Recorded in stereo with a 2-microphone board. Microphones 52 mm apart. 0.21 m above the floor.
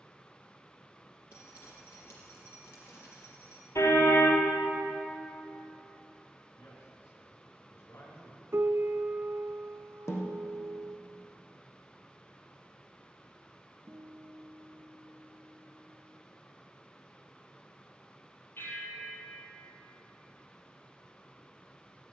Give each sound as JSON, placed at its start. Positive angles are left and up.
{"t": 1.3, "sound": "dripping", "side_deg": 55, "distance_m": 5.0}
{"t": 3.8, "sound": "a car horn", "side_deg": 75, "distance_m": 3.0}
{"t": 6.6, "sound": "a man speaking", "side_deg": 55, "distance_m": 3.5}
{"t": 8.5, "sound": "a piano", "side_deg": -65, "distance_m": 0.6}
{"t": 10.1, "sound": "a snare drum", "side_deg": 60, "distance_m": 2.0}
{"t": 13.9, "sound": "a guitar", "side_deg": -40, "distance_m": 0.9}
{"t": 18.6, "sound": "a bell", "side_deg": 45, "distance_m": 3.0}